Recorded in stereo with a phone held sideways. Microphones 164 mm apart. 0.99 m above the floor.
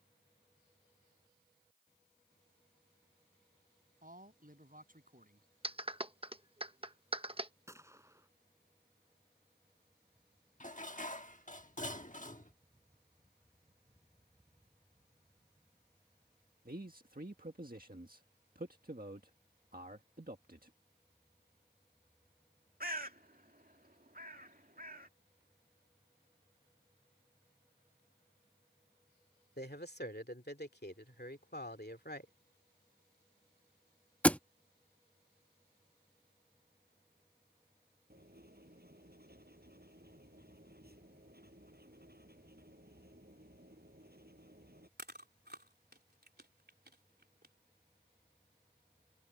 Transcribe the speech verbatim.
All LibriVox recording. These three propositions, put to vote, are adopted. They have asserted and vindicated her equality of right.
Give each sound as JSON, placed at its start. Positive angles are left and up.
{"t": 4.0, "sound": "a man speaking", "side_deg": -55}
{"t": 5.6, "sound": "a clap", "side_deg": -35}
{"t": 7.7, "sound": "a gunshot", "side_deg": -20}
{"t": 10.6, "sound": "dishes clattering", "side_deg": 50}
{"t": 16.6, "sound": "a man speaking", "side_deg": -60}
{"t": 22.8, "sound": "a bird", "side_deg": -65}
{"t": 29.6, "sound": "a man speaking", "side_deg": 80}
{"t": 34.2, "sound": "a thud", "side_deg": 10}
{"t": 38.1, "sound": "writing", "side_deg": -70}
{"t": 45.0, "sound": "chewing", "side_deg": -75}